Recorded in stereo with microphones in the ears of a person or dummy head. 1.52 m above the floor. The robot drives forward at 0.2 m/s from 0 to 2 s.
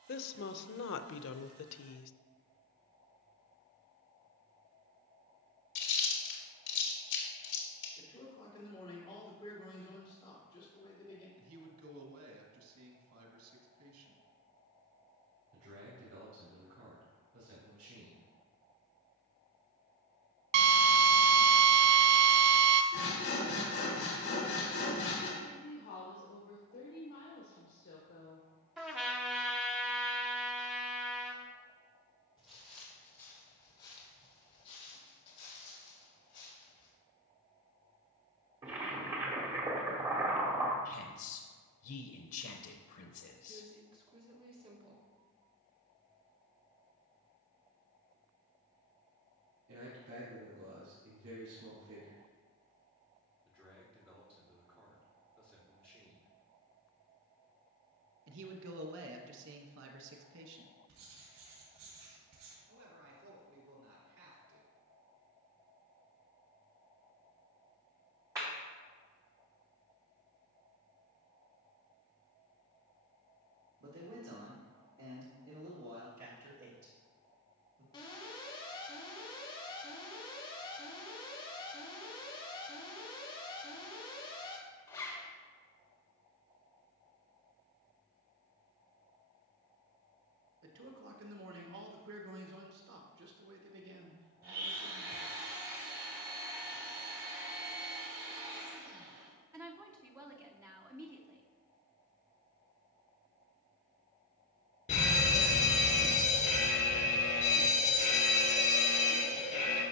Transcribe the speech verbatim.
This must not be done with the teas. He would go away after seeing five or six patients. Hence, ye enchanted princes. Here's the exquisitely simple. And he would go away after seeing five or six patients. However, I hope we will not have to. But they went on, and in a little while, Chapter eight. At two o'clock in the morning, all the queer goings on stopped just the way they began. All of a sudden. And I'm going to be well again now, immediately.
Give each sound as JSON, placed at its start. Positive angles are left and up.
{"t": 0.1, "sound": "a woman speaking", "side_deg": 50, "distance_m": 0.6}
{"t": 5.8, "sound": "chewing", "side_deg": 55, "distance_m": 1.3}
{"t": 8.0, "sound": "a man speaking", "side_deg": 20, "distance_m": 3.5}
{"t": 11.4, "sound": "a man speaking", "side_deg": -85, "distance_m": 1.8}
{"t": 15.5, "sound": "a man speaking", "side_deg": -80, "distance_m": 3.5}
{"t": 20.5, "sound": "a drill", "side_deg": -55, "distance_m": 0.7}
{"t": 22.9, "sound": "sawing", "side_deg": 60, "distance_m": 2.5}
{"t": 25.4, "sound": "a woman speaking", "side_deg": 55, "distance_m": 1.4}
{"t": 28.8, "sound": "a trumpet", "side_deg": 0, "distance_m": 0.7}
{"t": 32.4, "sound": "footsteps", "side_deg": -15, "distance_m": 1.7}
{"t": 38.6, "sound": "boiling", "side_deg": -25, "distance_m": 1.5}
{"t": 40.9, "sound": "a woman speaking", "side_deg": 75, "distance_m": 0.8}
{"t": 43.5, "sound": "a woman speaking", "side_deg": -25, "distance_m": 1.4}
{"t": 49.7, "sound": "a man speaking", "side_deg": -85, "distance_m": 3.5}
{"t": 53.5, "sound": "a man speaking", "side_deg": -15, "distance_m": 3.5}
{"t": 58.3, "sound": "a man speaking", "side_deg": -65, "distance_m": 1.0}
{"t": 60.9, "sound": "writing", "side_deg": -70, "distance_m": 3.0}
{"t": 62.7, "sound": "a man speaking", "side_deg": -80, "distance_m": 3.5}
{"t": 68.3, "sound": "a clap", "side_deg": -15, "distance_m": 3.5}
{"t": 73.8, "sound": "a man speaking", "side_deg": -60, "distance_m": 1.6}
{"t": 76.2, "sound": "a man speaking", "side_deg": -45, "distance_m": 1.9}
{"t": 77.9, "sound": "an alarm", "side_deg": 20, "distance_m": 2.0}
{"t": 84.9, "sound": "a zipper", "side_deg": 15, "distance_m": 1.4}
{"t": 90.6, "sound": "a man speaking", "side_deg": -65, "distance_m": 1.3}
{"t": 94.4, "sound": "a blender", "side_deg": -30, "distance_m": 1.4}
{"t": 99.5, "sound": "a woman speaking", "side_deg": -15, "distance_m": 0.8}
{"t": 104.9, "sound": "a fire alarm", "side_deg": 35, "distance_m": 3.0}